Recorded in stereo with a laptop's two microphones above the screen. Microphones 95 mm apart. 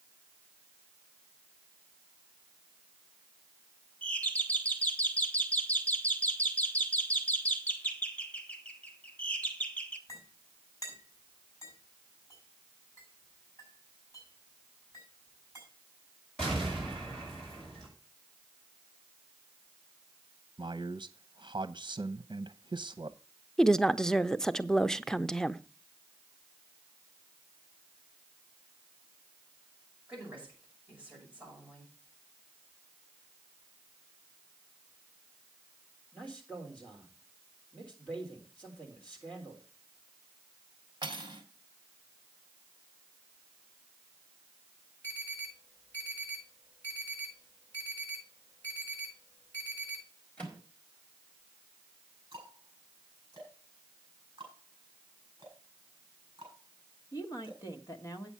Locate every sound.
4.0 s a doorbell: 15° left (ahead or behind), 0.9 m
10.1 s a clink: 35° left (ahead or behind), 5.5 m
16.4 s an explosion: 5° left (ahead or behind), 6 m
20.6 s a man speaking: 60° right (ahead or behind), 0.6 m
23.6 s a woman speaking: 5° left (ahead or behind), 0.5 m
30.1 s a woman speaking: 10° right (ahead or behind), 6 m
36.1 s a man speaking: 15° left (ahead or behind), 3.5 m
41.0 s cutlery clinking: 50° right (ahead or behind), 1.8 m
45.0 s an alarm: 20° left (ahead or behind), 8 m
50.4 s a microwave: 15° left (ahead or behind), 2.5 m
52.3 s ticking: 50° right (ahead or behind), 5.5 m
57.1 s a woman speaking: 40° left (ahead or behind), 1.1 m